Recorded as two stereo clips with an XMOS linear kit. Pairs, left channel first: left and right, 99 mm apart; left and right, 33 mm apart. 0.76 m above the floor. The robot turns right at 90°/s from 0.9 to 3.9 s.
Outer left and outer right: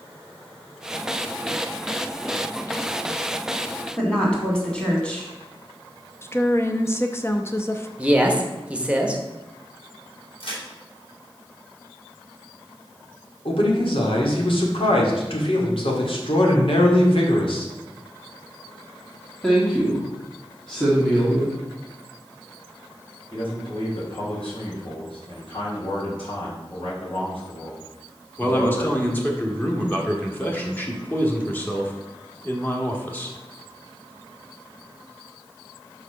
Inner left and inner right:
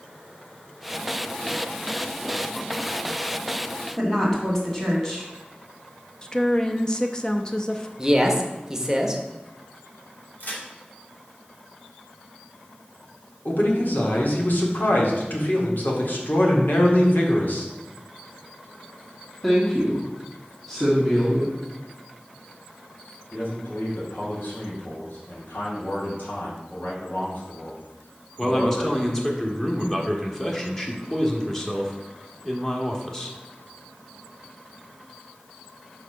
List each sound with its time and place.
4.0 s a woman speaking: 10° left (ahead or behind), 2 m
6.2 s a woman speaking: 25° left (ahead or behind), 0.7 m
8.0 s a man speaking: 10° right (ahead or behind), 1.0 m
10.4 s a crack: 65° left (ahead or behind), 2.5 m
13.4 s a man speaking: 65° left (ahead or behind), 1.7 m
19.4 s a woman speaking: 10° left (ahead or behind), 1.8 m
23.3 s a man speaking: 70° left (ahead or behind), 3.5 m
28.4 s a man speaking: 20° left (ahead or behind), 1.3 m